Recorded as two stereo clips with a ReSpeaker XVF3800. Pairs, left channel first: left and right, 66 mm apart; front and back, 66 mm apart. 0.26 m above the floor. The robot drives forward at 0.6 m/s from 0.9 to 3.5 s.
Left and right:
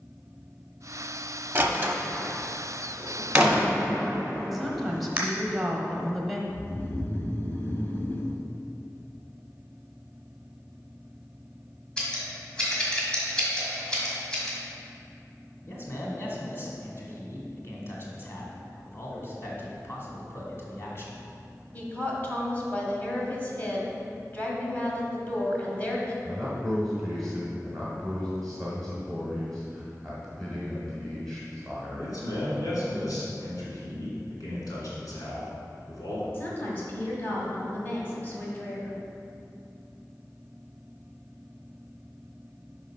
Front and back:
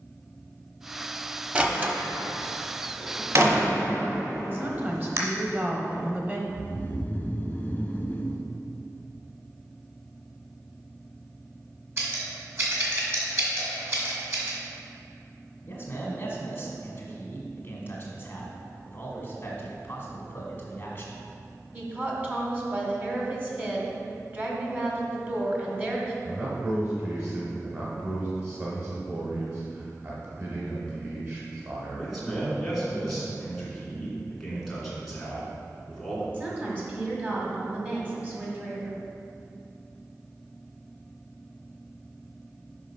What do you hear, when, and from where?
1.6 s a door slam: 120° right, 0.8 m; by 5.2 s 160° right, 1.6 m
4.5 s a woman speaking: 170° right, 1.2 m
6.5 s snoring: 50° left, 0.6 m
12.0 s scissors: 160° left, 1.9 m
15.7 s a man speaking: 50° left, 1.7 m
21.7 s a woman speaking: 140° left, 1.4 m
26.2 s a man speaking: 170° left, 1.3 m
32.0 s a man speaking: 90° left, 2.5 m
36.3 s a woman speaking: 130° left, 1.9 m